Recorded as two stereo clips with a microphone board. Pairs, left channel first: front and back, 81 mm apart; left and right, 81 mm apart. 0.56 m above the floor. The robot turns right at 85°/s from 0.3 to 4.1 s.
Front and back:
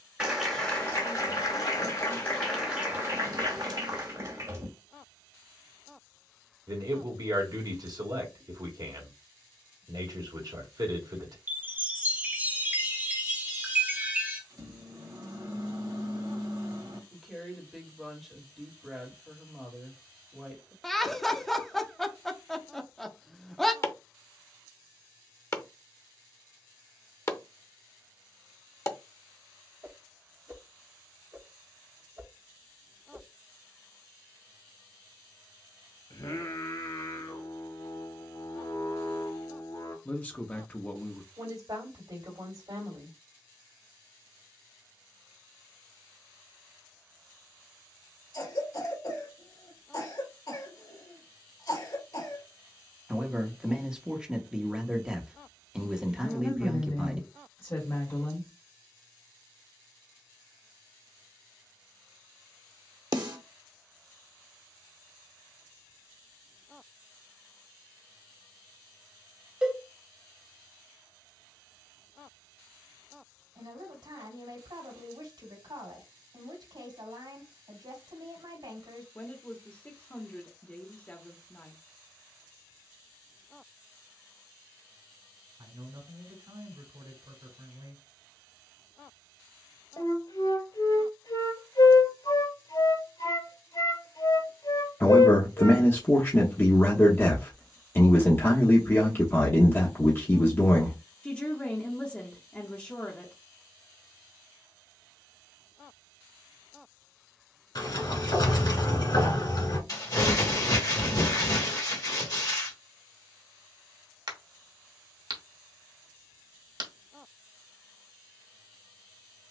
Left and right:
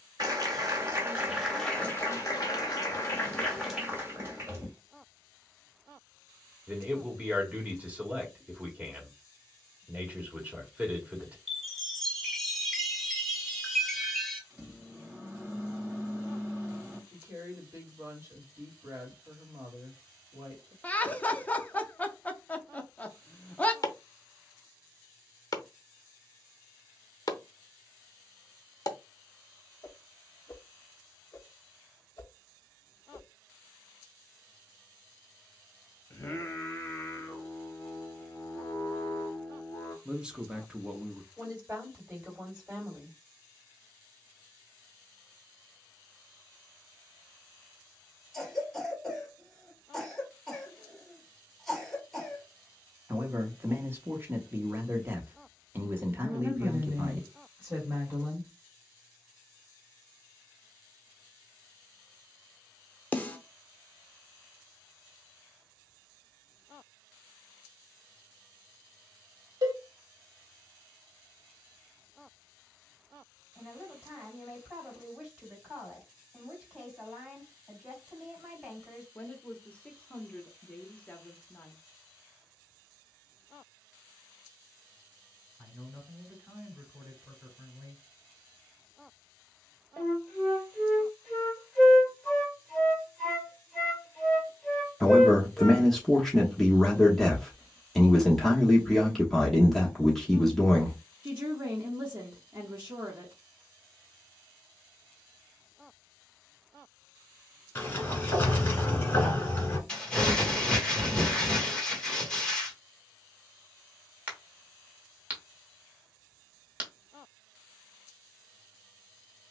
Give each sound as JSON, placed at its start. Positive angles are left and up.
{"t": 0.2, "sound": "a clap", "azimuth_deg": -105, "distance_m": 1.7}
{"t": 6.7, "sound": "a man speaking", "azimuth_deg": -160, "distance_m": 1.6}
{"t": 11.5, "sound": "a chime", "azimuth_deg": 170, "distance_m": 1.2}
{"t": 14.5, "sound": "a microwave", "azimuth_deg": -165, "distance_m": 2.0}
{"t": 17.1, "sound": "a woman speaking", "azimuth_deg": -90, "distance_m": 1.4}
{"t": 20.8, "sound": "laughter", "azimuth_deg": 85, "distance_m": 0.6}
{"t": 23.8, "sound": "chopping", "azimuth_deg": 50, "distance_m": 0.7}
{"t": 29.8, "sound": "a whoosh", "azimuth_deg": 125, "distance_m": 0.5}
{"t": 36.1, "sound": "singing", "azimuth_deg": 30, "distance_m": 0.9}
{"t": 40.0, "sound": "a man speaking", "azimuth_deg": -30, "distance_m": 0.6}
{"t": 41.4, "sound": "a woman speaking", "azimuth_deg": -165, "distance_m": 2.5}
{"t": 48.3, "sound": "a cough", "azimuth_deg": 10, "distance_m": 2.0}
{"t": 53.1, "sound": "a man speaking", "azimuth_deg": -110, "distance_m": 0.9}
{"t": 56.2, "sound": "a woman speaking", "azimuth_deg": -40, "distance_m": 1.4}
{"t": 63.1, "sound": "a snare drum", "azimuth_deg": 160, "distance_m": 0.8}
{"t": 69.6, "sound": "a cowbell", "azimuth_deg": -100, "distance_m": 1.1}
{"t": 73.5, "sound": "a woman speaking", "azimuth_deg": -170, "distance_m": 3.0}
{"t": 79.2, "sound": "a woman speaking", "azimuth_deg": 45, "distance_m": 0.9}
{"t": 85.6, "sound": "a man speaking", "azimuth_deg": -155, "distance_m": 3.0}
{"t": 90.0, "sound": "a flute", "azimuth_deg": 5, "distance_m": 2.5}
{"t": 95.0, "sound": "a man speaking", "azimuth_deg": 10, "distance_m": 1.0}
{"t": 101.2, "sound": "a woman speaking", "azimuth_deg": -60, "distance_m": 1.0}
{"t": 107.8, "sound": "a sliding door", "azimuth_deg": 25, "distance_m": 1.4}
{"t": 109.9, "sound": "crumpling", "azimuth_deg": 15, "distance_m": 1.4}
{"t": 114.3, "sound": "a crack", "azimuth_deg": -155, "distance_m": 1.1}